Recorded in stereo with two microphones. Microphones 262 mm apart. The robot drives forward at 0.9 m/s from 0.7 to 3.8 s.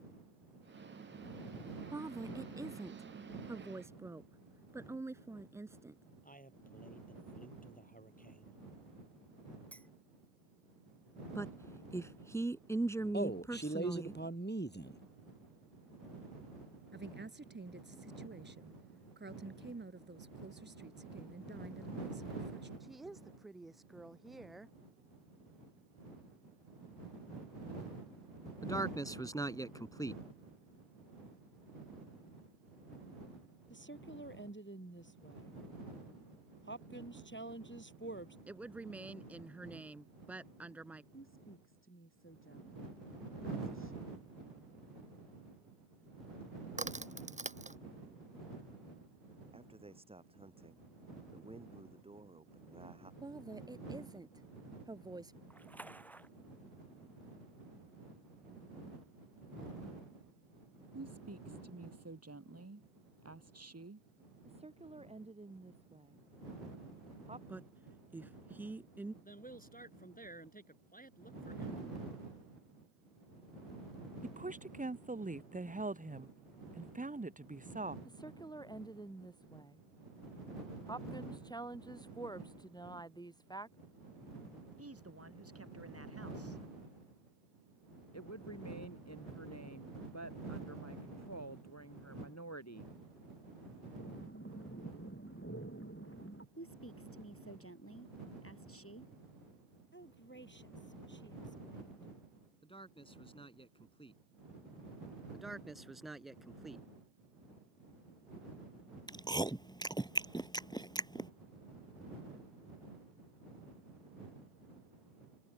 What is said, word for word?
Father, it isn't. Her voice broke, but only for an instant. I have played the flute of the hurricane. But if he injure me oh, personally... Oh, she lays it upon me, then. Having ascertained its situation, Carlton came out of those closer streets again and dined at a place of refreshment. She is the prettiest girl here. The darkness was not yet complete. The circular ended in this way. Hopkins challenges Forbes. It would remain in her name, but under my... Who speaks to me so gently? After they stopped hunting, the wind blew the door open. Uh, Father, it isn't. Her voice... Who speaks to me so gently? Asked she. The circular ended in this way. Hop but if he in... Then we'll start from there and take a quiet look for him. He pushed against the leaf that held him and found it to be soft. The circular ended in this way. Hopkins challenges Forbes to deny these facts. He's the one who's kept her in that house. It would remain in her name, but under my control during her minority. Who speaks to me so gently? Asked she. Oh, gracious, she exclaimed. The darkness was not yet complete. The darkness was not yet complete.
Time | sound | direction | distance
1.9 | a woman speaking | 10° right (ahead or behind) | ?
6.2 | a man speaking | 30° left (ahead or behind) | ?
9.7 | a clink | 5° left (ahead or behind) | ?
11.3 | a woman speaking | 10° left (ahead or behind) | ?
13.1 | a man speaking | 40° left (ahead or behind) | ?
16.9 | a woman speaking | 45° right (ahead or behind) | ?
22.8 | a woman speaking | centre (ahead or behind) | ?
28.6 | a man speaking | 15° left (ahead or behind) | ?
33.7 | a woman speaking | 45° left (ahead or behind) | ?
38.5 | a woman speaking | 5° right (ahead or behind) | ?
41.1 | a woman speaking | 50° left (ahead or behind) | ?
46.8 | a crack | 25° right (ahead or behind) | ?
49.5 | a man speaking | 20° right (ahead or behind) | ?
53.2 | a woman speaking | 15° right (ahead or behind) | ?
55.5 | a splash | 5° left (ahead or behind) | ?
61.0 | a woman speaking | 70° right (ahead or behind) | ?
64.5 | a woman speaking | 25° right (ahead or behind) | ?
67.5 | a woman speaking | 5° right (ahead or behind) | ?
69.2 | a man speaking | 35° left (ahead or behind) | ?
74.2 | a woman speaking | 30° right (ahead or behind) | ?
78.0 | a woman speaking | 15° left (ahead or behind) | ?
84.8 | a man speaking | 60° right (ahead or behind) | ?
88.1 | a woman speaking | 80° left | ?
94.0 | breathing | 55° left (ahead or behind) | ?
96.6 | a woman speaking | 60° left (ahead or behind) | ?
99.9 | a woman speaking | 45° left (ahead or behind) | ?
102.6 | a man speaking | 20° left (ahead or behind) | ?
105.3 | a man speaking | centre (ahead or behind) | ?
109.1 | chewing | 15° left (ahead or behind) | ?